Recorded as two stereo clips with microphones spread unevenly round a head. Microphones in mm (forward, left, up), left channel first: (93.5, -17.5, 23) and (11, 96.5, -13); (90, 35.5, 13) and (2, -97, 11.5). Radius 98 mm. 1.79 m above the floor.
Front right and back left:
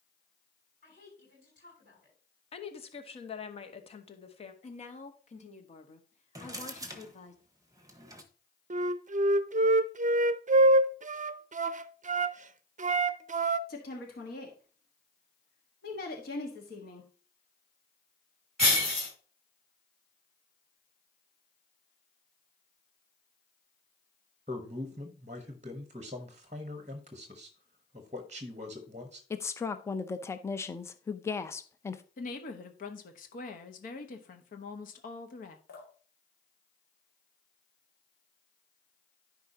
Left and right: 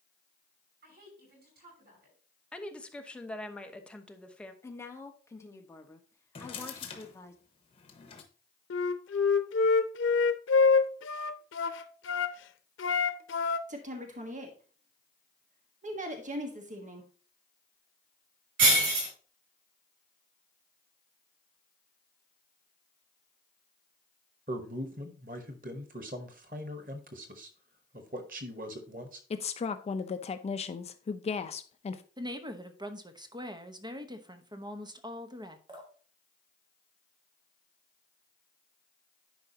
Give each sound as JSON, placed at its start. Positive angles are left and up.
{"t": 0.8, "sound": "a woman speaking", "azimuth_deg": -105, "distance_m": 5.5}
{"t": 2.5, "sound": "a woman speaking", "azimuth_deg": -25, "distance_m": 1.1}
{"t": 4.6, "sound": "a woman speaking", "azimuth_deg": -15, "distance_m": 1.4}
{"t": 6.3, "sound": "a drawer", "azimuth_deg": 55, "distance_m": 1.1}
{"t": 8.7, "sound": "a flute", "azimuth_deg": 85, "distance_m": 0.5}
{"t": 13.7, "sound": "a woman speaking", "azimuth_deg": -80, "distance_m": 1.4}
{"t": 18.6, "sound": "breaking glass", "azimuth_deg": -140, "distance_m": 5.5}
{"t": 24.5, "sound": "a man speaking", "azimuth_deg": -175, "distance_m": 0.9}
{"t": 29.3, "sound": "a woman speaking", "azimuth_deg": 10, "distance_m": 0.6}
{"t": 32.2, "sound": "a woman speaking", "azimuth_deg": -60, "distance_m": 1.0}
{"t": 35.7, "sound": "dripping", "azimuth_deg": -60, "distance_m": 2.0}